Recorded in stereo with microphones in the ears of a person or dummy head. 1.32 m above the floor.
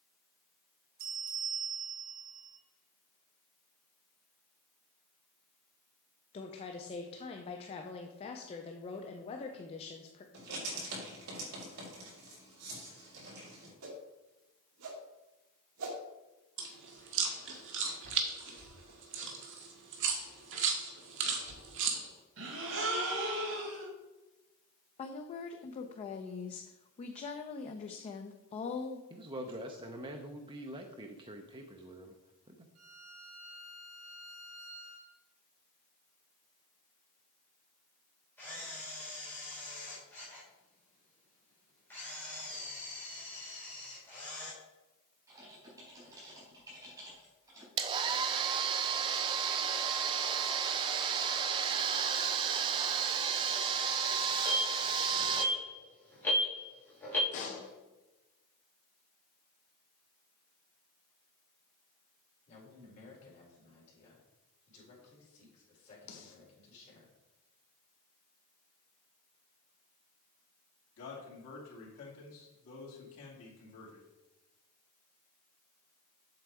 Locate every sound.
1.0 s a bell: 45° right (ahead or behind), 1.2 m
6.3 s a woman speaking: 30° left (ahead or behind), 0.9 m
10.3 s writing: 55° right (ahead or behind), 4 m
13.8 s a whoosh: 80° right, 2 m
16.6 s chewing: 65° right (ahead or behind), 1.7 m
22.4 s a gasp: 65° right (ahead or behind), 2.5 m
25.0 s a woman speaking: 35° left (ahead or behind), 0.8 m
29.1 s a man speaking: 25° right (ahead or behind), 0.7 m
32.8 s a violin: 80° right, 3 m
38.4 s a camera shutter: 10° left (ahead or behind), 4.5 m
45.3 s typing on a keyboard: 15° right (ahead or behind), 4 m
47.8 s a hair dryer: 25° right (ahead or behind), 0.7 m
54.5 s an alarm: 10° left (ahead or behind), 4 m
57.3 s a pop: 45° left (ahead or behind), 1.2 m
62.5 s a man speaking: 40° left (ahead or behind), 5 m
66.1 s a snare drum: 65° left (ahead or behind), 2 m
71.0 s a man speaking: 80° left, 3 m